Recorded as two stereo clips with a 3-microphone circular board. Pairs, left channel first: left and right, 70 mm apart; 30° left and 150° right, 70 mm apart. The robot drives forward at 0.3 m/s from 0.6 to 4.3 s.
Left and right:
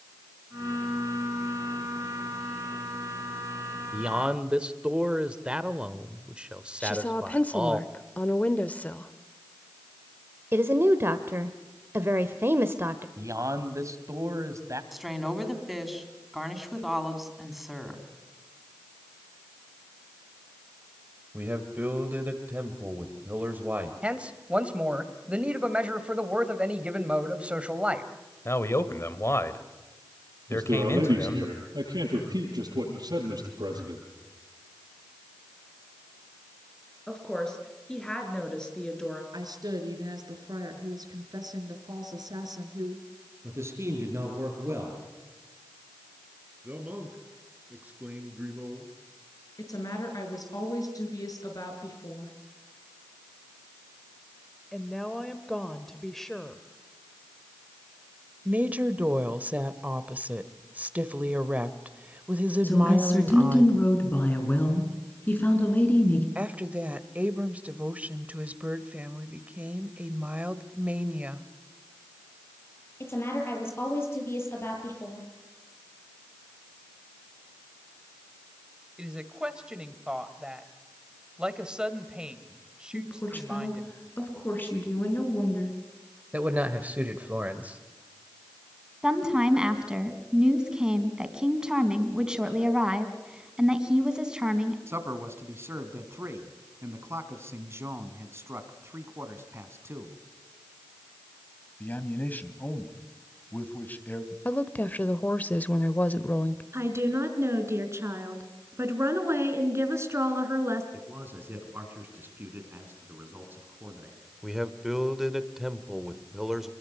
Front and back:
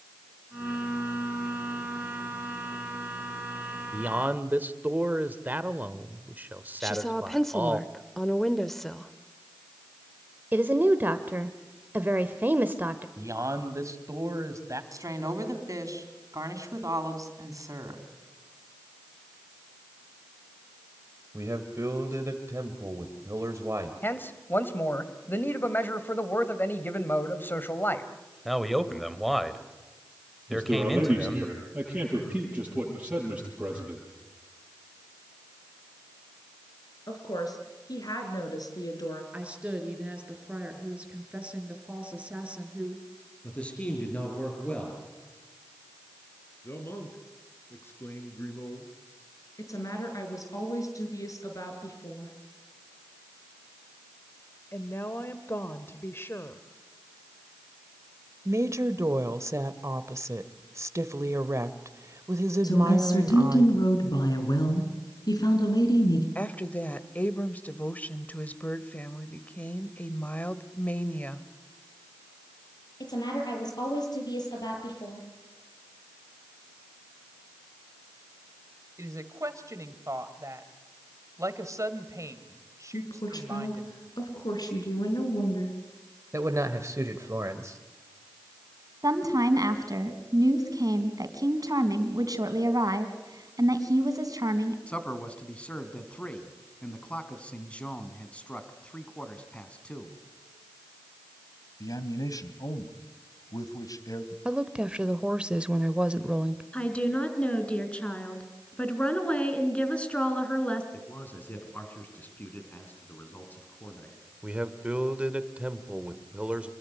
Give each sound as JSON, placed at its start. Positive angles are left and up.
{"t": 3.9, "sound": "a man speaking", "azimuth_deg": -135, "distance_m": 1.1}
{"t": 6.8, "sound": "a woman speaking", "azimuth_deg": 110, "distance_m": 0.9}
{"t": 10.5, "sound": "a woman speaking", "azimuth_deg": -110, "distance_m": 1.2}
{"t": 13.2, "sound": "a man speaking", "azimuth_deg": -120, "distance_m": 2.5}
{"t": 14.9, "sound": "a woman speaking", "azimuth_deg": 180, "distance_m": 3.5}
{"t": 21.3, "sound": "a man speaking", "azimuth_deg": -140, "distance_m": 2.0}
{"t": 24.0, "sound": "a man speaking", "azimuth_deg": -20, "distance_m": 2.0}
{"t": 28.4, "sound": "a man speaking", "azimuth_deg": 120, "distance_m": 1.7}
{"t": 30.5, "sound": "a man speaking", "azimuth_deg": -80, "distance_m": 8.0}
{"t": 37.1, "sound": "a woman speaking", "azimuth_deg": 10, "distance_m": 5.0}
{"t": 39.3, "sound": "a woman speaking", "azimuth_deg": -80, "distance_m": 5.0}
{"t": 43.4, "sound": "a man speaking", "azimuth_deg": -40, "distance_m": 6.0}
{"t": 46.6, "sound": "a man speaking", "azimuth_deg": -25, "distance_m": 4.0}
{"t": 49.6, "sound": "a woman speaking", "azimuth_deg": 60, "distance_m": 6.0}
{"t": 54.7, "sound": "a woman speaking", "azimuth_deg": 5, "distance_m": 1.3}
{"t": 58.5, "sound": "a woman speaking", "azimuth_deg": -150, "distance_m": 1.2}
{"t": 62.6, "sound": "a woman speaking", "azimuth_deg": 25, "distance_m": 5.0}
{"t": 66.3, "sound": "a woman speaking", "azimuth_deg": -30, "distance_m": 1.3}
{"t": 73.0, "sound": "a woman speaking", "azimuth_deg": 35, "distance_m": 7.5}
{"t": 79.0, "sound": "a woman speaking", "azimuth_deg": -165, "distance_m": 1.9}
{"t": 82.9, "sound": "a woman speaking", "azimuth_deg": 30, "distance_m": 5.5}
{"t": 86.3, "sound": "a man speaking", "azimuth_deg": -150, "distance_m": 1.4}
{"t": 89.0, "sound": "a woman speaking", "azimuth_deg": -170, "distance_m": 3.0}
{"t": 94.9, "sound": "a man speaking", "azimuth_deg": -40, "distance_m": 2.5}
{"t": 101.8, "sound": "a man speaking", "azimuth_deg": 30, "distance_m": 2.0}
{"t": 104.5, "sound": "a woman speaking", "azimuth_deg": 145, "distance_m": 1.1}
{"t": 106.7, "sound": "a woman speaking", "azimuth_deg": -45, "distance_m": 4.0}
{"t": 110.9, "sound": "a man speaking", "azimuth_deg": -35, "distance_m": 4.5}
{"t": 114.4, "sound": "a man speaking", "azimuth_deg": -165, "distance_m": 1.4}